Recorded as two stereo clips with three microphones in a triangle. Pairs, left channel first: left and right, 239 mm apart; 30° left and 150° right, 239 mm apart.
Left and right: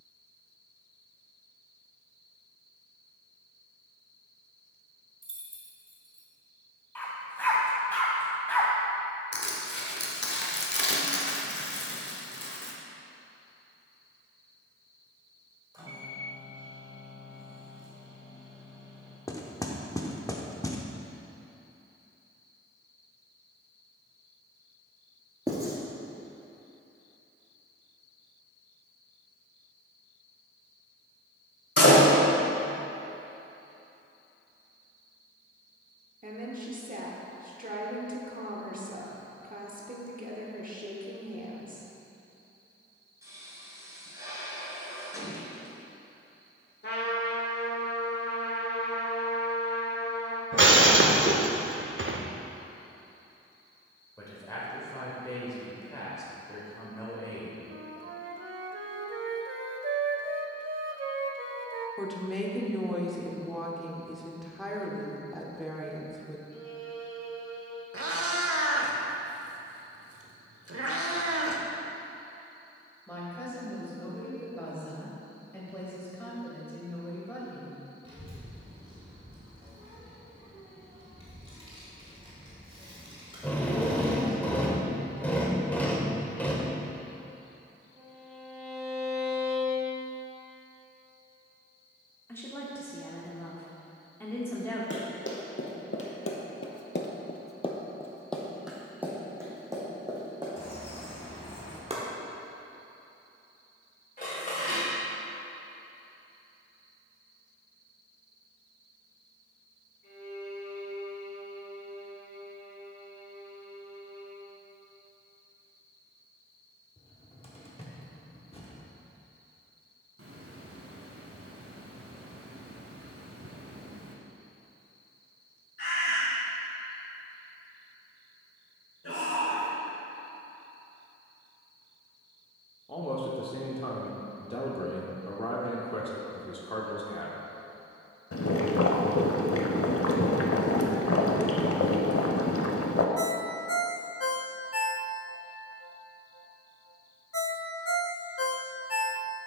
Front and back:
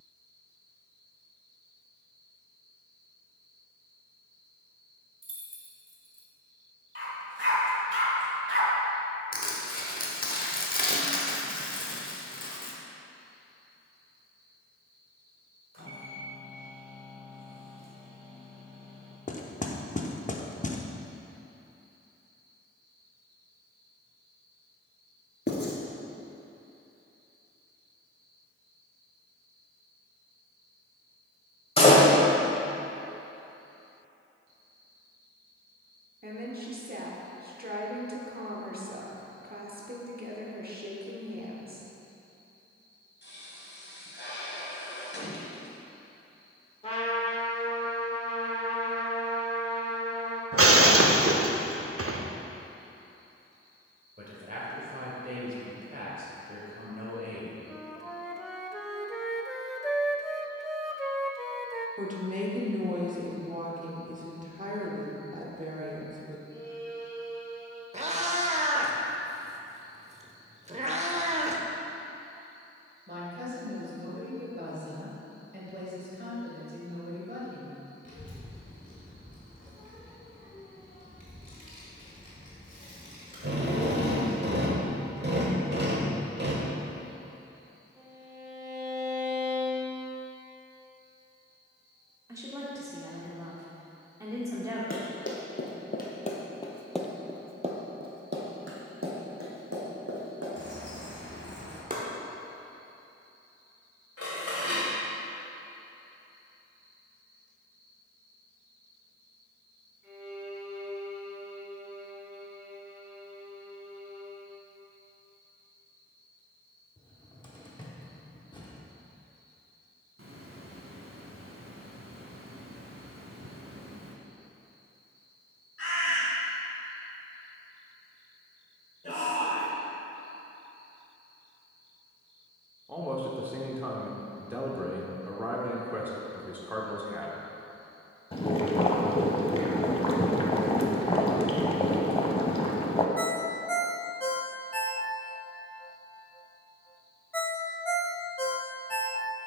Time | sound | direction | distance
5.2 | keys jangling | 125° right | 1.2 m
7.0 | a dog barking | 170° left | 1.2 m
9.3 | crushing | 70° left | 0.9 m
15.7 | a microwave | 165° right | 1.8 m
19.3 | knocking | 30° left | 0.5 m
25.5 | writing | 15° right | 1.6 m
31.8 | a door slam | 95° left | 1.4 m
36.2 | a woman speaking | 125° right | 1.0 m
43.2 | a pop | 15° right | 2.0 m
46.8 | a trumpet | 85° left | 1.1 m
50.5 | breaking glass | 130° right | 0.5 m
54.2 | a man speaking | 165° left | 2.0 m
57.7 | a flute | 60° right | 0.5 m
62.0 | a woman speaking | straight behind | 1.1 m
66.5 | a violin | 40° right | 1.7 m
67.9 | a cat meowing | 85° right | 0.7 m
73.1 | a woman speaking | 170° left | 2.0 m
78.0 | a child speaking | 25° right | 1.6 m
83.4 | a drill | 175° left | 0.9 m
88.0 | a violin | 95° right | 1.2 m
92.3 | a woman speaking | 155° left | 1.0 m
94.9 | running footsteps | 55° left | 1.6 m
100.6 | a bird | 30° left | 1.4 m
101.9 | chopping | 135° right | 1.1 m
104.2 | dishes clattering | 35° left | 1.5 m
110.0 | a violin | 125° left | 1.7 m
117.0 | a cupboard door | 70° left | 1.0 m
120.2 | a hiss | 120° right | 1.1 m
125.8 | a bird | 45° left | 2.5 m
129.0 | a shout | 85° left | 2.5 m
132.9 | a man speaking | 135° left | 1.0 m
138.3 | boiling | 90° left | 0.5 m
143.2 | a ringtone | 110° left | 0.7 m